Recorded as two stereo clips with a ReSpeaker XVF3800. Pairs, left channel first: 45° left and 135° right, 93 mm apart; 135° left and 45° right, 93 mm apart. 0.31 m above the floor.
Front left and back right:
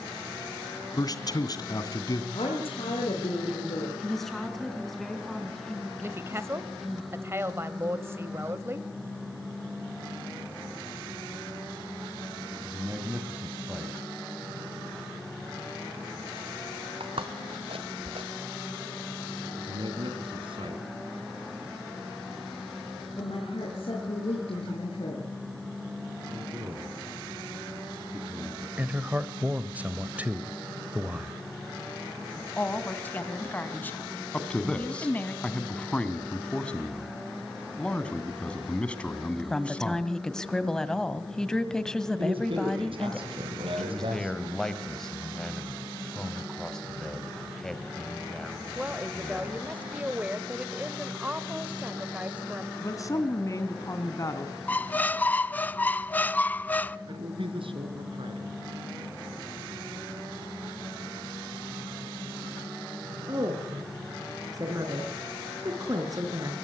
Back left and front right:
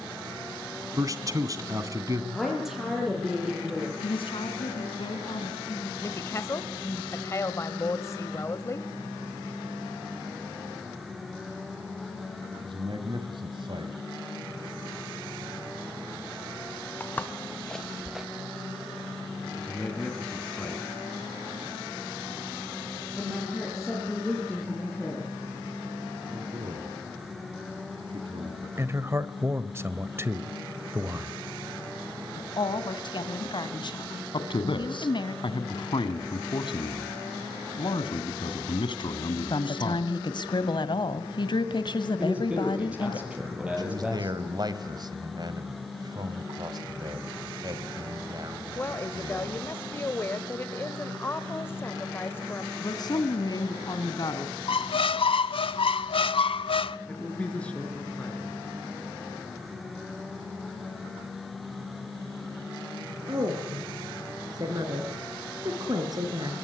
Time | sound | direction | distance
0.9 | a man speaking | 5° left | 2.5 m
2.3 | a woman speaking | 40° left | 8 m
4.0 | a woman speaking | 130° left | 4.5 m
6.0 | a woman speaking | 175° left | 1.1 m
12.5 | a man speaking | 60° right | 2.0 m
17.0 | footsteps | 155° right | 2.5 m
19.4 | a man speaking | 145° right | 3.5 m
23.2 | a woman speaking | 45° left | 6.5 m
26.3 | a man speaking | 70° right | 3 m
28.8 | a man speaking | 80° right | 1.1 m
32.4 | a woman speaking | 110° left | 2.5 m
34.3 | a man speaking | 120° left | 2.5 m
39.5 | a woman speaking | 125° left | 1.8 m
42.2 | a man speaking | 120° right | 9 m
43.8 | a man speaking | 40° right | 2 m
48.8 | a woman speaking | 170° left | 1.6 m
52.8 | a woman speaking | 95° left | 2.5 m
54.7 | a squeak | 115° left | 0.5 m
57.1 | a man speaking | 150° right | 4.5 m
63.3 | a woman speaking | 85° right | 5 m